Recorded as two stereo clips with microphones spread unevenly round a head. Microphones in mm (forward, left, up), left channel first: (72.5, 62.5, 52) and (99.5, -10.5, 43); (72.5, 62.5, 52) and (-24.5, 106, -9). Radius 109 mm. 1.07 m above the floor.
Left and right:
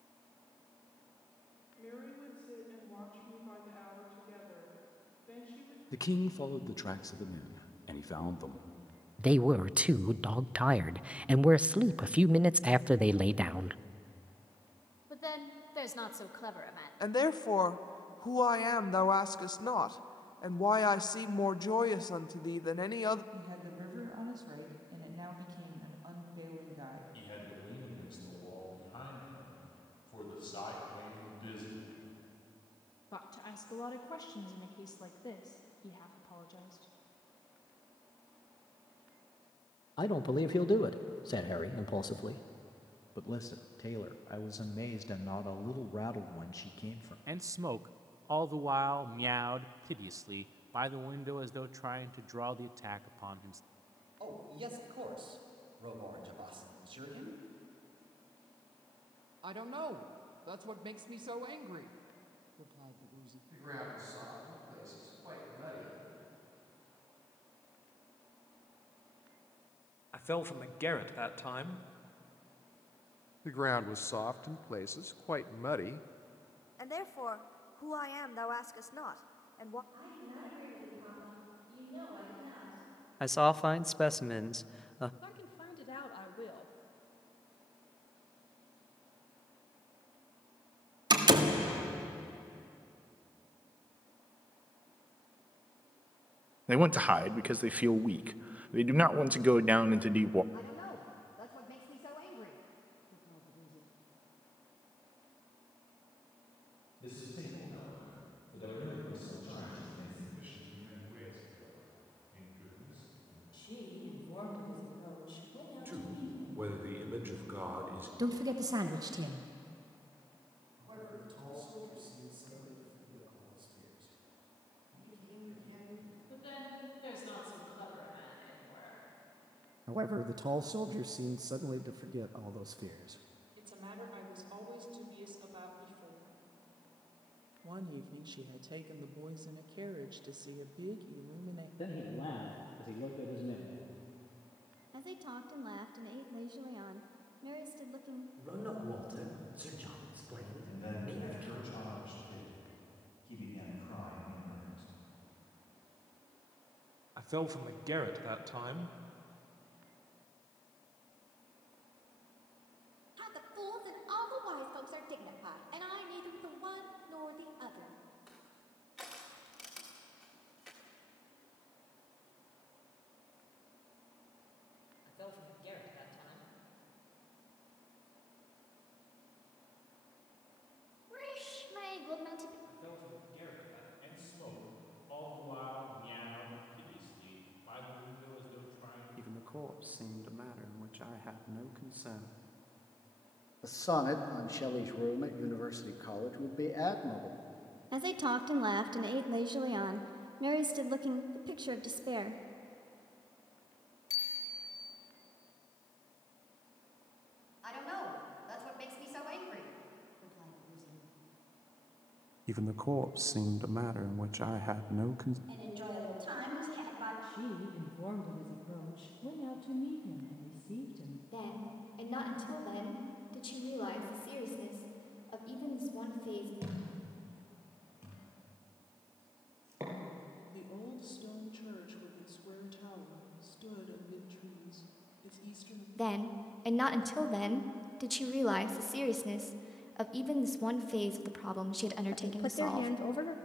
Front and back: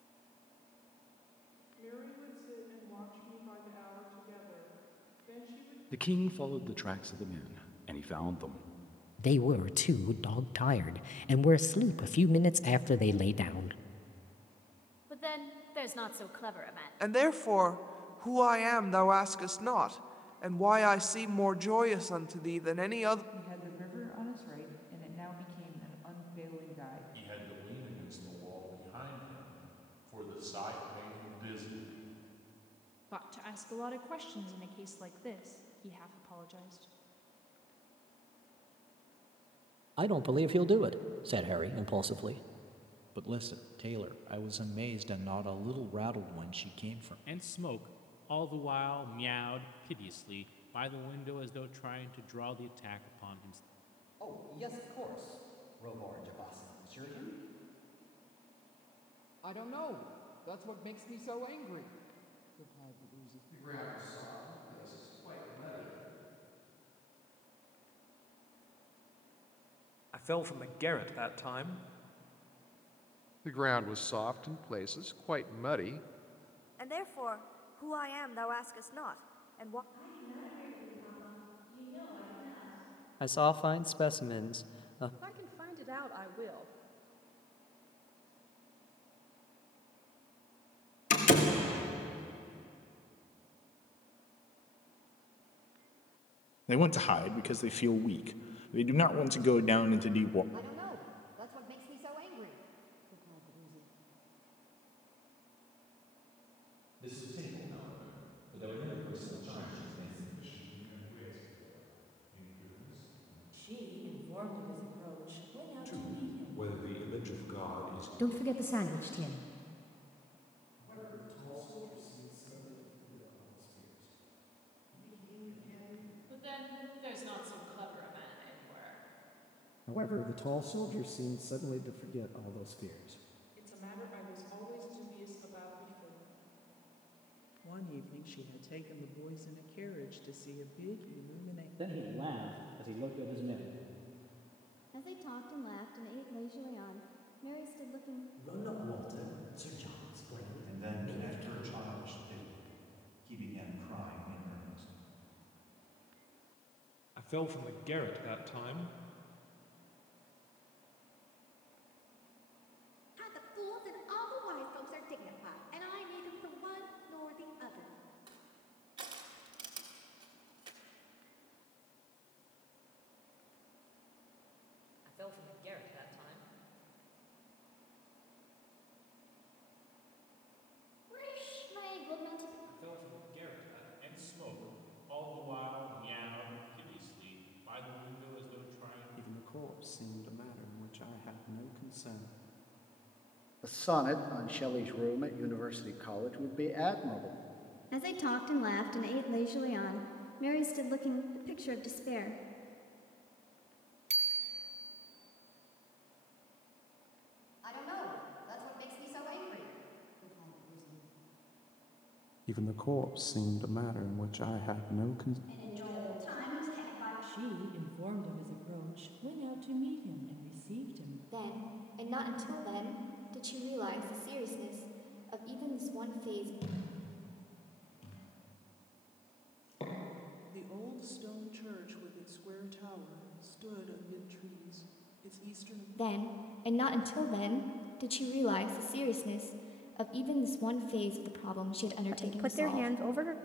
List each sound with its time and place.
1.8 s a woman speaking: 40° left, 3 m
5.9 s a man speaking: 65° left, 1.3 m
9.2 s a man speaking: 5° right, 0.5 m
15.1 s a woman speaking: 65° left, 1.5 m
17.0 s a woman speaking: 105° left, 0.6 m
23.3 s a woman speaking: 115° right, 1.8 m
27.1 s a man speaking: 100° left, 7 m
33.1 s a woman speaking: 70° left, 1.3 m
40.0 s a man speaking: 160° left, 0.7 m
43.1 s a man speaking: 170° left, 0.7 m
47.3 s a man speaking: 50° right, 0.5 m
54.2 s a man speaking: 90° right, 2 m
59.4 s a woman speaking: 95° right, 1.0 m
63.5 s a man speaking: 20° right, 9 m
70.1 s a man speaking: 45° left, 1.1 m
73.5 s a man speaking: 125° left, 0.5 m
76.8 s a woman speaking: 75° left, 0.8 m
79.9 s a woman speaking: 50° right, 5.5 m
83.2 s a man speaking: 25° left, 0.6 m
85.2 s a woman speaking: 105° left, 1.5 m
91.1 s a door slam: 40° right, 1.9 m
96.7 s a man speaking: 5° left, 0.7 m
100.5 s a woman speaking: 150° left, 1.3 m
107.0 s a man speaking: 115° left, 6 m
110.3 s a man speaking: straight ahead, 8 m
113.5 s a woman speaking: 90° left, 6.5 m
115.8 s a man speaking: 5° right, 4.5 m
118.2 s a woman speaking: 110° right, 1.0 m
120.8 s a man speaking: 50° right, 8 m
126.3 s a woman speaking: 120° left, 7.5 m
129.9 s a man speaking: 90° right, 0.6 m
133.6 s a woman speaking: 70° right, 3.5 m
137.6 s a woman speaking: 50° right, 1.3 m
141.8 s a man speaking: 130° left, 2 m
144.9 s a woman speaking: 100° right, 1.2 m
148.4 s a man speaking: straight ahead, 4.5 m
150.7 s a man speaking: 120° left, 8.5 m
157.2 s a man speaking: 80° right, 1.2 m
163.2 s a woman speaking: 55° right, 2 m
168.3 s crushing: 160° right, 1.5 m
175.1 s a man speaking: 90° left, 5 m
181.1 s a woman speaking: 20° left, 4 m
182.7 s a man speaking: 120° left, 4.5 m
184.0 s a man speaking: 130° left, 5 m
189.2 s a man speaking: straight ahead, 1.4 m
193.6 s a man speaking: 65° left, 1.9 m
197.9 s a woman speaking: 60° right, 1.3 m
204.1 s a bicycle bell: 175° left, 2.5 m
207.6 s a woman speaking: 25° left, 6.5 m
212.5 s a man speaking: 105° right, 0.6 m
215.5 s a woman speaking: 55° right, 6 m
217.2 s a woman speaking: 160° left, 1.4 m
221.3 s a woman speaking: 110° left, 3.5 m
226.6 s a thud: 10° right, 6 m
230.5 s a woman speaking: 95° left, 3 m
236.0 s a woman speaking: 20° left, 1.8 m
242.1 s a woman speaking: 85° left, 1.5 m